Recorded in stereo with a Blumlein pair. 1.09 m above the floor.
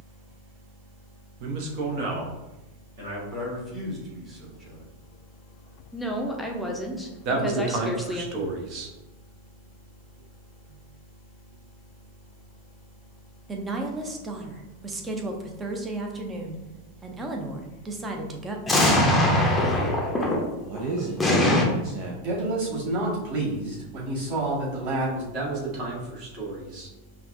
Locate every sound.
1.4 s a man speaking: 45° right, 0.8 m; by 3.2 s 50° right, 2.5 m
3.3 s a man speaking: 25° right, 1.5 m
5.9 s a woman speaking: 5° left, 0.7 m
7.2 s a man speaking: 40° right, 0.9 m
13.5 s a woman speaking: 15° right, 0.7 m
18.7 s an explosion: 10° left, 0.7 m
20.6 s a man speaking: 40° right, 0.5 m
22.2 s a man speaking: 45° right, 2.0 m
25.3 s a man speaking: 40° right, 1.6 m